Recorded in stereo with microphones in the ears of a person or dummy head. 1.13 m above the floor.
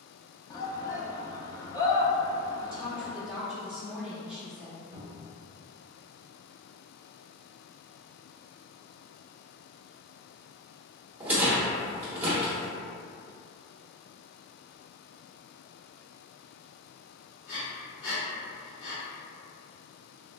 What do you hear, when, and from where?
0.5 s a shout: 20° left (ahead or behind), 0.6 m
2.6 s a woman speaking: 5° right (ahead or behind), 0.7 m
4.9 s a cupboard door: 35° right (ahead or behind), 1.1 m
11.2 s a rattle: 10° right (ahead or behind), 0.8 m
17.4 s breathing: 60° left (ahead or behind), 1.5 m